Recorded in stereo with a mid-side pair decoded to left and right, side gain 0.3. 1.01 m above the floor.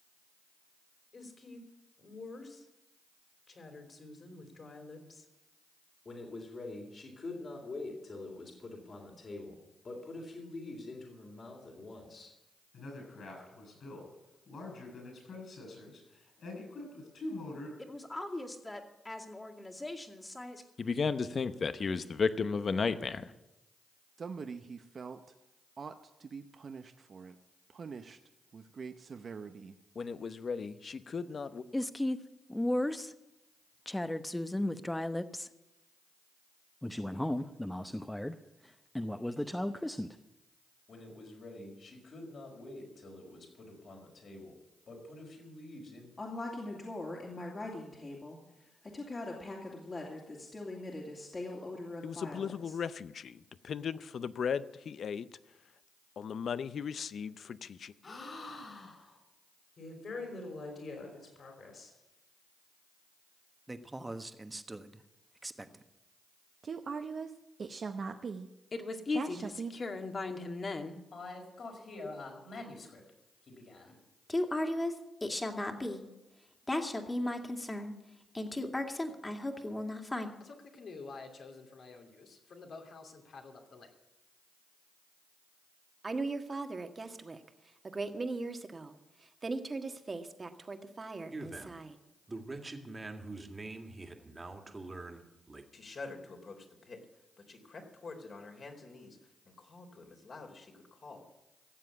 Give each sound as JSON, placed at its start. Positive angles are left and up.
{"t": 1.1, "sound": "a woman speaking", "azimuth_deg": 50, "distance_m": 4.0}
{"t": 6.0, "sound": "a man speaking", "azimuth_deg": 50, "distance_m": 3.5}
{"t": 12.7, "sound": "a man speaking", "azimuth_deg": 65, "distance_m": 9.5}
{"t": 17.8, "sound": "a woman speaking", "azimuth_deg": 25, "distance_m": 2.5}
{"t": 20.8, "sound": "a man speaking", "azimuth_deg": 50, "distance_m": 0.9}
{"t": 24.2, "sound": "a man speaking", "azimuth_deg": -60, "distance_m": 0.8}
{"t": 29.9, "sound": "a man speaking", "azimuth_deg": 55, "distance_m": 0.9}
{"t": 31.7, "sound": "a woman speaking", "azimuth_deg": 10, "distance_m": 1.0}
{"t": 36.8, "sound": "a man speaking", "azimuth_deg": 10, "distance_m": 0.8}
{"t": 40.9, "sound": "a man speaking", "azimuth_deg": 65, "distance_m": 5.0}
{"t": 46.2, "sound": "a woman speaking", "azimuth_deg": 40, "distance_m": 2.5}
{"t": 52.0, "sound": "a man speaking", "azimuth_deg": 70, "distance_m": 0.5}
{"t": 58.0, "sound": "a gasp", "azimuth_deg": 45, "distance_m": 4.5}
{"t": 59.8, "sound": "a woman speaking", "azimuth_deg": 60, "distance_m": 5.5}
{"t": 63.7, "sound": "a man speaking", "azimuth_deg": -25, "distance_m": 1.2}
{"t": 66.6, "sound": "a woman speaking", "azimuth_deg": -60, "distance_m": 1.0}
{"t": 68.7, "sound": "a woman speaking", "azimuth_deg": 45, "distance_m": 2.0}
{"t": 71.1, "sound": "a man speaking", "azimuth_deg": 60, "distance_m": 5.0}
{"t": 74.3, "sound": "a woman speaking", "azimuth_deg": 20, "distance_m": 2.5}
{"t": 80.4, "sound": "a man speaking", "azimuth_deg": 70, "distance_m": 2.5}
{"t": 86.0, "sound": "a woman speaking", "azimuth_deg": -40, "distance_m": 1.5}
{"t": 91.3, "sound": "a man speaking", "azimuth_deg": -30, "distance_m": 2.0}
{"t": 95.7, "sound": "a man speaking", "azimuth_deg": 55, "distance_m": 3.5}